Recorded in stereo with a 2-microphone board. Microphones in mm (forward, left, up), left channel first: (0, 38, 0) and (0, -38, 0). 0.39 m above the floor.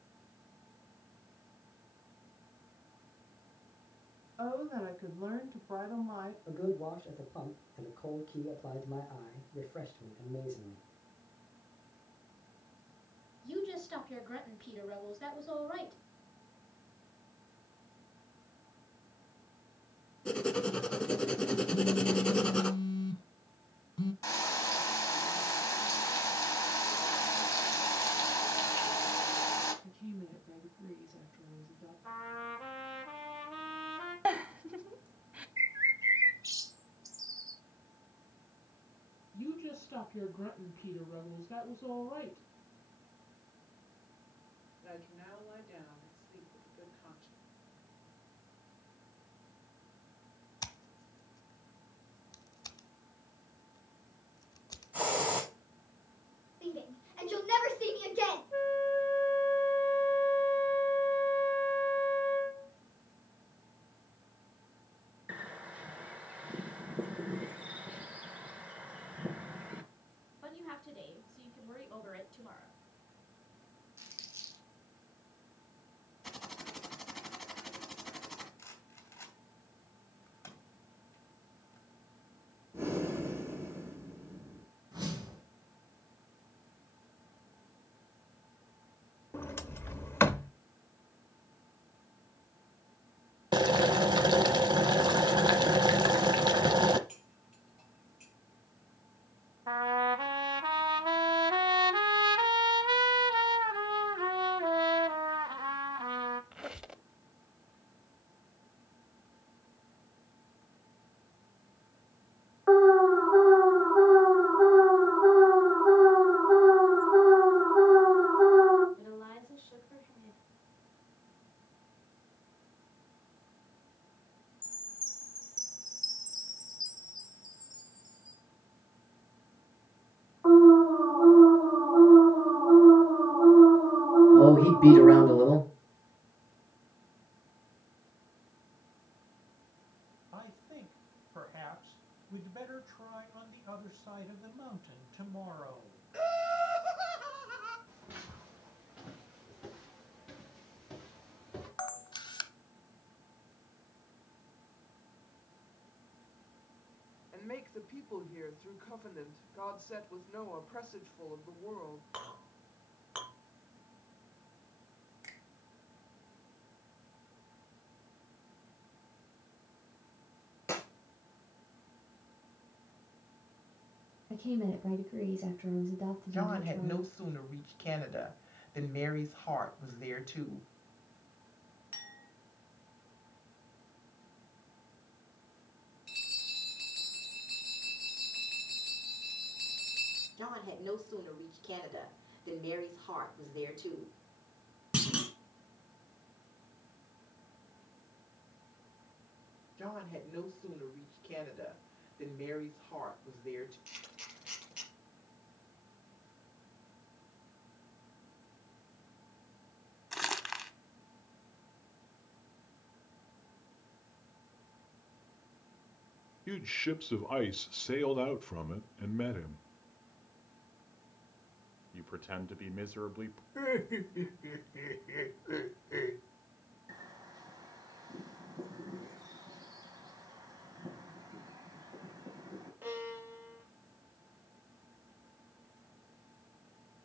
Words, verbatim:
Oh, that I could learn to bridle my... A good wash at the pump and a cold key applied to my eye refreshed me amazingly. You just stop your grunting, Peter Ruggles. That was all right. I came in at by degrees after I was adopted. You just stop your grunting, Peter Ruggles. That was all right. I can now lie down and sleep with a good conscience. Leaving, and you'll never see me again! Fun you have today, so you can worry over it tomorrow. Oh, he beat around a little. I think, perhaps, we'd better try on the other side of the mountain tomorrow. And make the people here through covenant God set with Noah presageful of the world. I came in it by degrees after I was adopted. John had no sooner reached Canada than Mary's heart was there too. John had no sooner reached Canada than Mary's heart was there too. John had no sooner reached Canada than Mary's heart was there too. Huge ships of ice sailed out from it and met him. You pretend to be miserably...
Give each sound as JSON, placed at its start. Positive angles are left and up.
{"t": 4.4, "sound": "a woman speaking", "side_deg": -45, "distance_m": 2.5}
{"t": 6.5, "sound": "a man speaking", "side_deg": 25, "distance_m": 1.8}
{"t": 13.4, "sound": "a woman speaking", "side_deg": 5, "distance_m": 6.0}
{"t": 20.2, "sound": "writing", "side_deg": 10, "distance_m": 0.8}
{"t": 21.7, "sound": "a phone buzzing", "side_deg": 85, "distance_m": 0.6}
{"t": 24.2, "sound": "frying", "side_deg": 45, "distance_m": 1.8}
{"t": 29.8, "sound": "a woman speaking", "side_deg": -5, "distance_m": 5.5}
{"t": 32.0, "sound": "a trumpet", "side_deg": 0, "distance_m": 3.0}
{"t": 34.2, "sound": "a giggle", "side_deg": -20, "distance_m": 0.7}
{"t": 35.6, "sound": "a bird", "side_deg": -45, "distance_m": 0.7}
{"t": 39.3, "sound": "a woman speaking", "side_deg": 35, "distance_m": 5.0}
{"t": 44.8, "sound": "a woman speaking", "side_deg": -10, "distance_m": 6.5}
{"t": 50.6, "sound": "scissors", "side_deg": 55, "distance_m": 1.0}
{"t": 54.9, "sound": "a hiss", "side_deg": -15, "distance_m": 5.5}
{"t": 56.6, "sound": "a shout", "side_deg": 20, "distance_m": 5.5}
{"t": 58.5, "sound": "a flute", "side_deg": 20, "distance_m": 0.5}
{"t": 65.3, "sound": "a bird", "side_deg": -20, "distance_m": 1.6}
{"t": 70.4, "sound": "a woman speaking", "side_deg": 10, "distance_m": 4.0}
{"t": 74.0, "sound": "crumpling", "side_deg": -35, "distance_m": 2.0}
{"t": 76.2, "sound": "typing on a keyboard", "side_deg": 5, "distance_m": 1.7}
{"t": 78.6, "sound": "a rattle", "side_deg": 35, "distance_m": 2.5}
{"t": 82.7, "sound": "breathing", "side_deg": -35, "distance_m": 1.6}
{"t": 84.9, "sound": "a whoosh", "side_deg": -60, "distance_m": 3.5}
{"t": 89.3, "sound": "a sliding door", "side_deg": 30, "distance_m": 0.7}
{"t": 93.5, "sound": "boiling", "side_deg": -75, "distance_m": 0.8}
{"t": 97.1, "sound": "cutlery clinking", "side_deg": -5, "distance_m": 5.5}
{"t": 99.7, "sound": "a trumpet", "side_deg": -75, "distance_m": 0.6}
{"t": 106.5, "sound": "a squeak", "side_deg": -10, "distance_m": 0.5}
{"t": 112.7, "sound": "an alarm", "side_deg": -5, "distance_m": 1.2}
{"t": 119.0, "sound": "a woman speaking", "side_deg": 20, "distance_m": 4.0}
{"t": 124.6, "sound": "a chime", "side_deg": -65, "distance_m": 2.5}
{"t": 130.4, "sound": "an alarm", "side_deg": -30, "distance_m": 4.5}
{"t": 134.3, "sound": "a man speaking", "side_deg": 30, "distance_m": 5.0}
{"t": 140.3, "sound": "a man speaking", "side_deg": -55, "distance_m": 2.5}
{"t": 146.1, "sound": "laughter", "side_deg": -15, "distance_m": 2.5}
{"t": 147.9, "sound": "footsteps", "side_deg": -25, "distance_m": 4.0}
{"t": 151.8, "sound": "a camera shutter", "side_deg": 85, "distance_m": 0.6}
{"t": 157.3, "sound": "a woman speaking", "side_deg": 20, "distance_m": 1.3}
{"t": 162.1, "sound": "a clink", "side_deg": -10, "distance_m": 3.0}
{"t": 165.2, "sound": "a finger snap", "side_deg": -45, "distance_m": 1.7}
{"t": 170.7, "sound": "a clap", "side_deg": 40, "distance_m": 5.0}
{"t": 174.3, "sound": "a woman speaking", "side_deg": -30, "distance_m": 1.8}
{"t": 176.3, "sound": "a woman speaking", "side_deg": 30, "distance_m": 2.5}
{"t": 181.9, "sound": "a clink", "side_deg": -25, "distance_m": 2.5}
{"t": 186.1, "sound": "a bell", "side_deg": 0, "distance_m": 4.5}
{"t": 190.4, "sound": "a woman speaking", "side_deg": -70, "distance_m": 4.5}
{"t": 194.9, "sound": "a clunk", "side_deg": -10, "distance_m": 2.5}
{"t": 199.8, "sound": "a woman speaking", "side_deg": 15, "distance_m": 5.5}
{"t": 203.9, "sound": "a camera shutter", "side_deg": -10, "distance_m": 4.5}
{"t": 210.1, "sound": "crumpling", "side_deg": 0, "distance_m": 0.8}
{"t": 216.5, "sound": "a man speaking", "side_deg": 10, "distance_m": 0.8}
{"t": 221.9, "sound": "a man speaking", "side_deg": -25, "distance_m": 0.8}
{"t": 223.6, "sound": "laughter", "side_deg": 40, "distance_m": 1.0}
{"t": 226.9, "sound": "a bird", "side_deg": -55, "distance_m": 2.5}
{"t": 232.8, "sound": "a violin", "side_deg": -30, "distance_m": 1.7}